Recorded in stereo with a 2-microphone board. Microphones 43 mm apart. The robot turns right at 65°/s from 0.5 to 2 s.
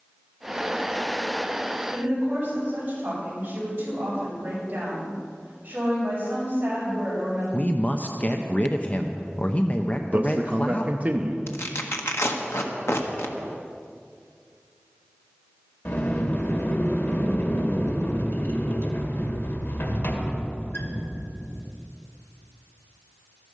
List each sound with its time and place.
1.9 s a woman speaking: 30° right (ahead or behind), 6 m; by 7.4 s 35° right (ahead or behind), 6 m
7.5 s a man speaking: 30° left (ahead or behind), 0.7 m
10.1 s a man speaking: 40° right (ahead or behind), 0.6 m
11.5 s tearing paper: 75° left (ahead or behind), 1.4 m
15.8 s a sliding door: 65° left (ahead or behind), 1.7 m